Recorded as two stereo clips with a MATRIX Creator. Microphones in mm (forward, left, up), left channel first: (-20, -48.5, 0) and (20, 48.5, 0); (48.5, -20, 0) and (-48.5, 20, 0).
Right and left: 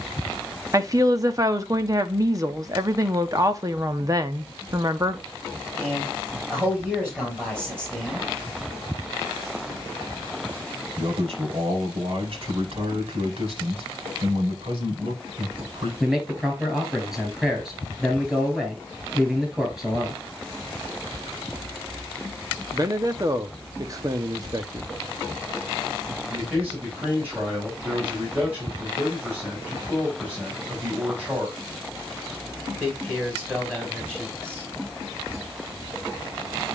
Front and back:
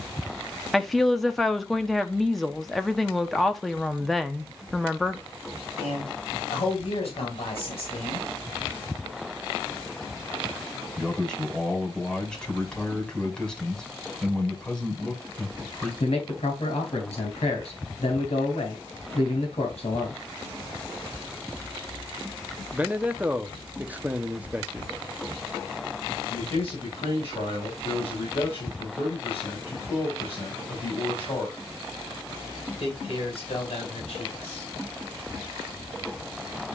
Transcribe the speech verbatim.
I feel as if I was going to have measles. Everything looked awfully wrong then, remember? And a whole year's gone by since then. The others were all obliged to retire to a distance, and when the peasant looked to... We make the proper offerings and prayers. Then we go away, leaving the corpse alone. Benedetto, exclaimed the inspector. In the case of the Crane trial, there was a reduction from thirty percent to twelve percent of the ore charred. Big tears fell down her cheeks.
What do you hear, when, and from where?
0.7 s a woman speaking: 65° left, 0.7 m
5.8 s a man speaking: 5° right, 4 m
11.0 s a man speaking: 60° left, 2.5 m
16.0 s a man speaking: 15° right, 4 m
22.7 s a man speaking: 90° left, 0.7 m
26.3 s a man speaking: straight ahead, 4.5 m
32.8 s a man speaking: straight ahead, 4 m